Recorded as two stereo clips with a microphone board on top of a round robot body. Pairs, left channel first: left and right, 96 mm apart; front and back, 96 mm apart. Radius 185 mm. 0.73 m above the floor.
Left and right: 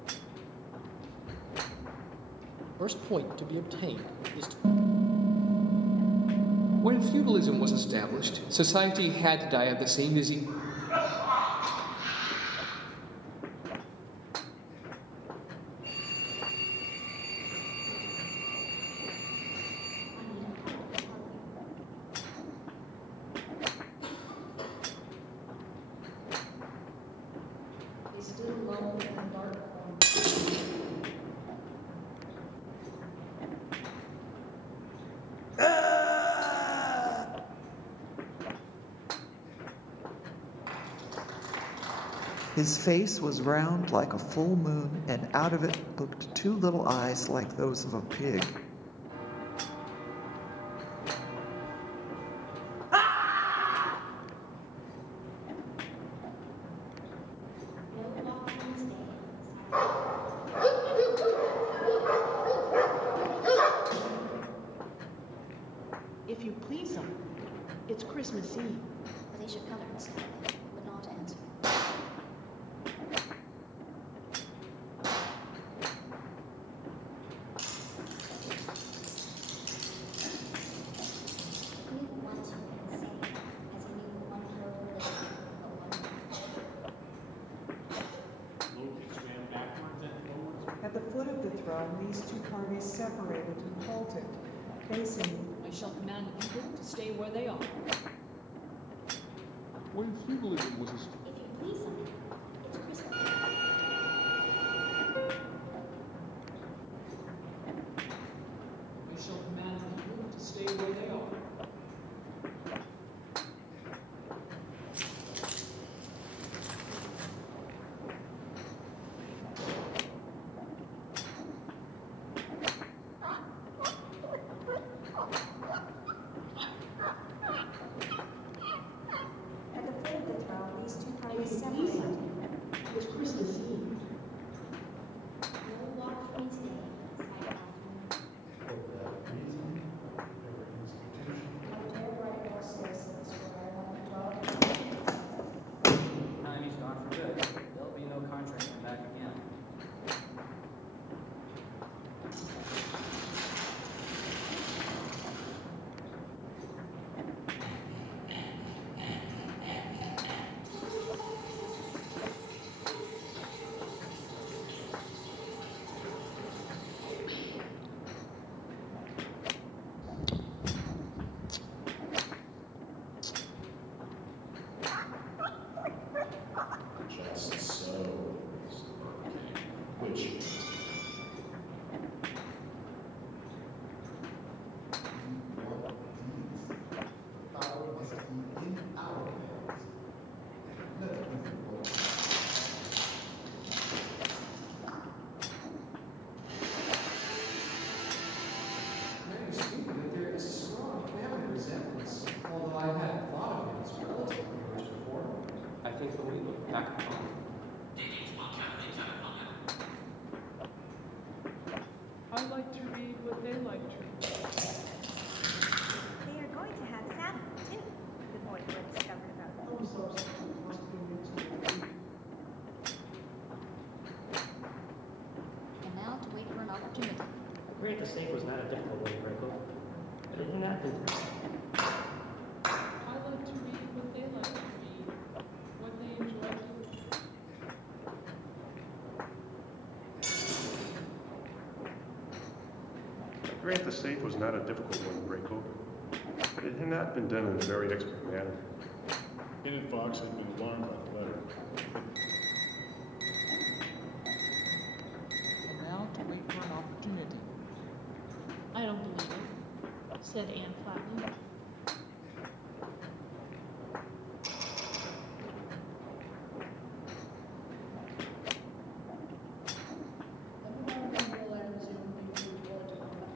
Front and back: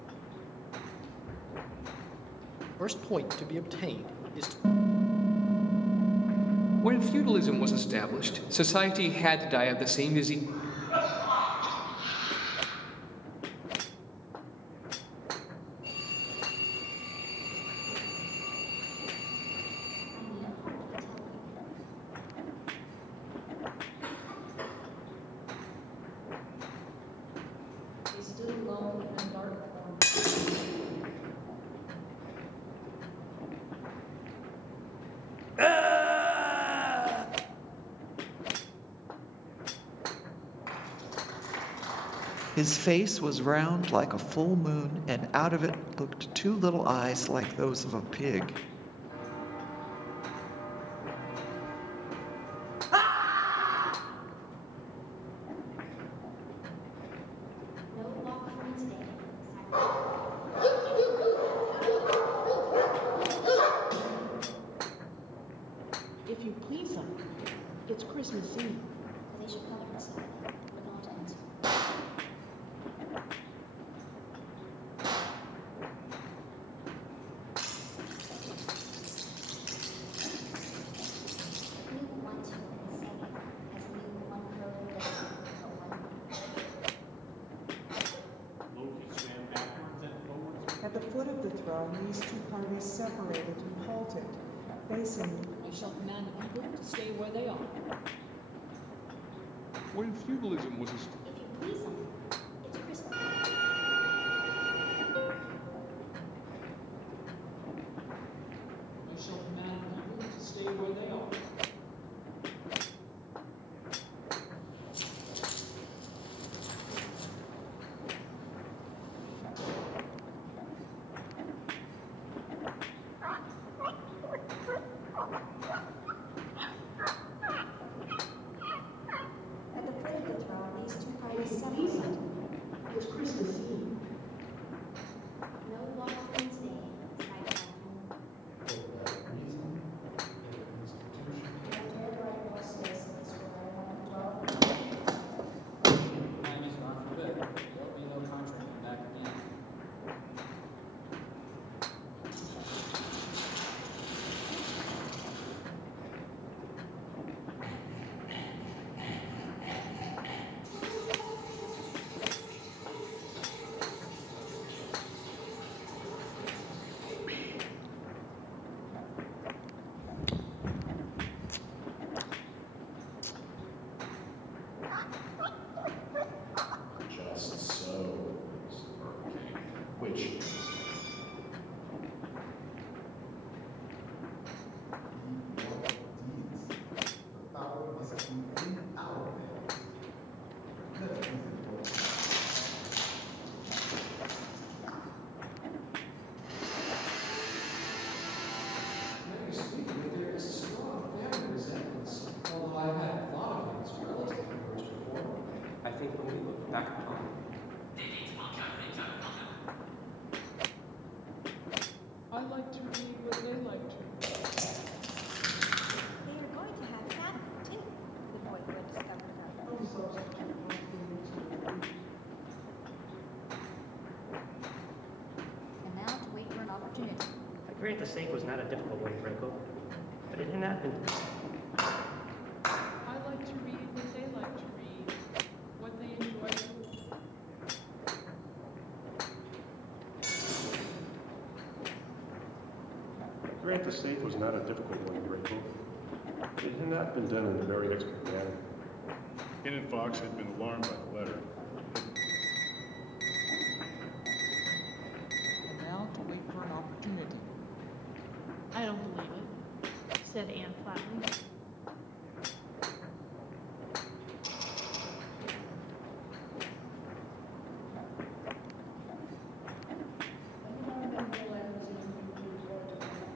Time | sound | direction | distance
0.8 | running footsteps | straight ahead | 2.5 m
2.8 | a man speaking | 95° right | 0.8 m
4.6 | typing on a keyboard | 100° right | 0.7 m
6.8 | a man speaking | 75° right | 1.0 m
10.5 | a cough | 40° right | 4.5 m
15.8 | a phone ringing | 20° left | 2.5 m
20.1 | a woman speaking | 50° right | 3 m
24.0 | a cough | 70° left | 1.5 m
28.1 | a woman speaking | 130° right | 3 m
30.0 | breaking glass | 60° right | 1.0 m
35.6 | a shout | 115° left | 1.0 m
40.7 | a clap | 55° right | 6 m
42.6 | a woman speaking | 95° left | 0.7 m
49.1 | footsteps | 55° right | 6.5 m
52.9 | a scream | 140° right | 0.6 m
57.9 | a woman speaking | 100° right | 3.5 m
59.7 | a dog barking | 15° left | 1.4 m
63.9 | a snare drum | 40° left | 2.5 m
66.3 | a woman speaking | 170° left | 1.4 m
69.3 | a woman speaking | straight ahead | 1.9 m
71.6 | a gunshot | 135° right | 0.8 m
77.6 | crushing | 105° right | 5 m
81.8 | a woman speaking | 80° right | 3.5 m
85.0 | a cough | 80° right | 4.5 m
88.7 | a man speaking | 115° right | 1.8 m
90.8 | a woman speaking | 140° left | 1.3 m
95.6 | a woman speaking | 175° right | 1.1 m
99.9 | a man speaking | 90° left | 0.7 m
101.2 | a woman speaking | 95° right | 3 m
103.1 | a violin | 100° right | 2.5 m
105.2 | a piano | 30° left | 0.9 m
109.1 | a woman speaking | 40° right | 3.5 m
114.5 | keys jangling | 15° right | 1.2 m
119.6 | an explosion | 45° right | 5 m
123.2 | a squeak | 110° right | 0.6 m
129.8 | a woman speaking | 40° left | 2.5 m
131.3 | a woman speaking | 105° right | 6.5 m
135.7 | a woman speaking | 105° right | 4 m
138.7 | a man speaking | 20° right | 4.5 m
141.7 | a woman speaking | 45° right | 5 m
144.5 | a door slam | 140° left | 0.6 m
146.4 | a man speaking | 25° left | 2.5 m
152.3 | crumpling | 25° right | 4 m
157.6 | sawing | 65° right | 2.5 m
160.6 | dripping | 55° right | 5.5 m
167.3 | whispering | 115° left | 1.1 m
170.0 | chewing | 60° left | 0.6 m
174.9 | a squeak | 145° right | 0.7 m
177.1 | a man speaking | 75° right | 3.5 m
180.4 | dishes clattering | 65° right | 6.5 m
185.1 | a man speaking | 60° right | 6 m
191.8 | a crack | 60° right | 3 m
196.4 | a blender | 95° right | 1.8 m
199.2 | a man speaking | 40° right | 3 m
205.8 | a man speaking | 55° right | 1.9 m
208.0 | whispering | 65° right | 5.5 m
212.3 | a woman speaking | 20° left | 1.8 m
214.2 | tearing paper | 85° right | 2 m
216.3 | a woman speaking | 25° left | 1.4 m
219.7 | a woman speaking | 75° right | 6.5 m
225.8 | a woman speaking | 55° right | 1.5 m
227.7 | a man speaking | 105° left | 1.5 m
231.1 | a clap | 65° right | 4 m
233.1 | a woman speaking | 90° right | 2.5 m
236.8 | a bicycle bell | 15° right | 3 m
240.2 | breaking glass | 70° right | 4.5 m
243.5 | a man speaking | 175° left | 1.5 m
249.6 | a man speaking | 80° left | 1.2 m
252.2 | an alarm | 85° right | 3.5 m
255.7 | a woman speaking | 45° left | 0.9 m
258.7 | a woman speaking | 110° right | 0.9 m
264.4 | a camera shutter | 35° right | 4 m
270.6 | a woman speaking | 65° right | 2.5 m